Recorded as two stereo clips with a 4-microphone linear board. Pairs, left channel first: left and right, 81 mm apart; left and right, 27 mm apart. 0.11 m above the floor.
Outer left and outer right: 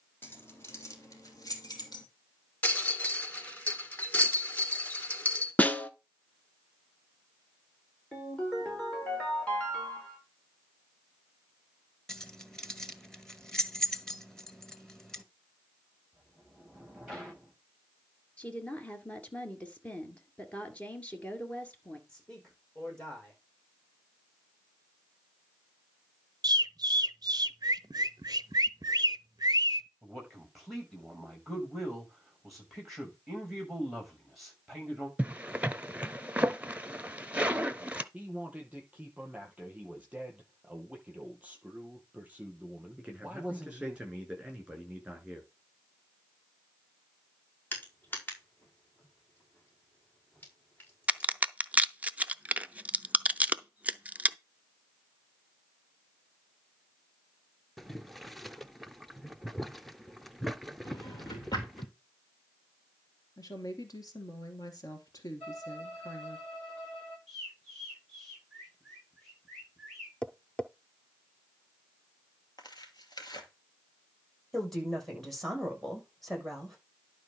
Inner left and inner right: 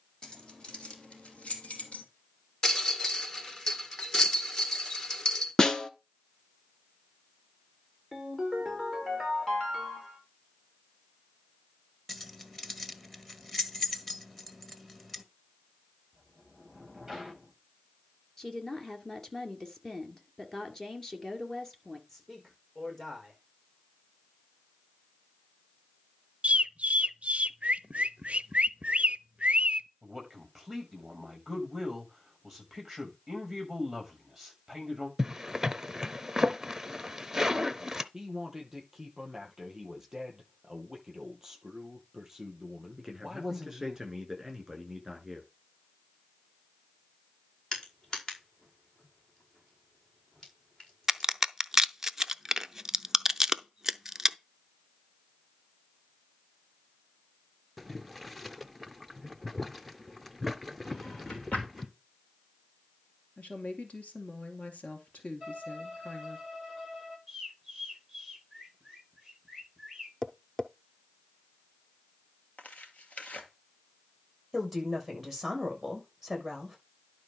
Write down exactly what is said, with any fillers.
She did not have much money to spend, but thought James should go to West Point. Speak or die. What completely won my goodwill was a picture of enviable loveliness painted on... He wanted to keep him after he was dead. A wicked old screw, pursued the woman. He can have Why nothing wasn't to say to me that anybody need not hear. I shall maybe do some mowing myself too, he said, trying to... He'll do nothing dishonorable, said Ralph.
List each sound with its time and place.
0.2 s keys jangling: 25° left (ahead or behind), 3 m; by 2.1 s 60° left (ahead or behind), 2.5 m
2.6 s a rattle: 20° left (ahead or behind), 1.5 m
5.6 s a snare drum: 20° left (ahead or behind), 0.9 m
8.1 s a ringtone: 15° left (ahead or behind), 5.5 m
12.1 s keys jangling: 5° left (ahead or behind), 1.4 m
16.1 s a sliding door: centre (ahead or behind), 9 m
18.4 s a woman speaking: 15° left (ahead or behind), 2 m
22.1 s a man speaking: 10° left (ahead or behind), 5.5 m
26.4 s a bird: 50° right (ahead or behind), 0.5 m
30.0 s a man speaking: centre (ahead or behind), 7 m
35.2 s a zipper: 15° right (ahead or behind), 0.7 m
38.1 s a man speaking: 15° right (ahead or behind), 8.5 m
43.0 s a man speaking: 10° right (ahead or behind), 7 m
47.7 s crushing: 25° left (ahead or behind), 5 m
51.1 s a crack: 15° right (ahead or behind), 0.5 m
57.8 s boiling: centre (ahead or behind), 0.6 m
60.9 s a drawer: 55° left (ahead or behind), 3.5 m
63.4 s a woman speaking: 50° left (ahead or behind), 2.5 m
65.4 s a violin: 10° left (ahead or behind), 8 m
67.3 s a bird: 5° left (ahead or behind), 6 m
70.2 s tapping: 15° left (ahead or behind), 0.7 m
72.6 s tearing paper: 55° left (ahead or behind), 2.0 m
74.5 s a woman speaking: 5° left (ahead or behind), 6 m